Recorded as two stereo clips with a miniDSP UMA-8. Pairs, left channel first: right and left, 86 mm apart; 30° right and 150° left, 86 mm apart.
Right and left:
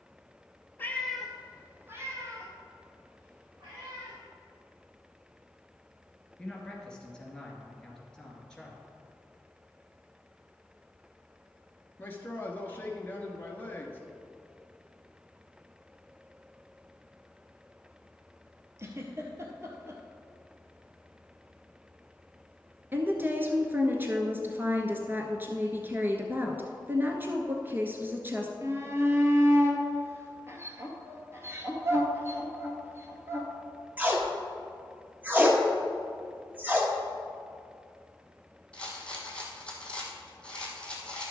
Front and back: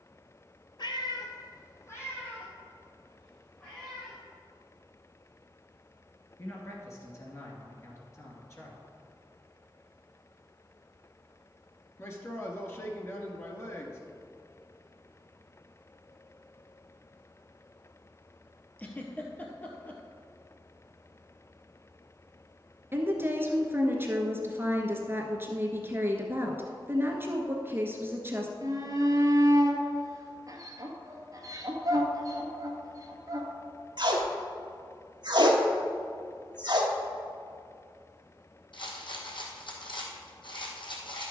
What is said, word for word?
You've not practiced until nine on account of time. Try. My straw is all shaking down into my legs. In the days when furniture was defined as that which may be carried about, the natural bookcase was a chest.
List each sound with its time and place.
0.8 s a cat meowing: 30° right, 1.0 m; by 4.2 s 50° left, 4.5 m
6.4 s a man speaking: 15° right, 2 m
12.0 s a man speaking: 45° right, 1.5 m
18.8 s a giggle: 40° left, 1.3 m
22.9 s a woman speaking: 125° left, 1.3 m
28.6 s a shout: 135° left, 1.7 m
34.0 s tape being pulled: 155° left, 1.6 m
38.7 s a rattle: 15° right, 1.7 m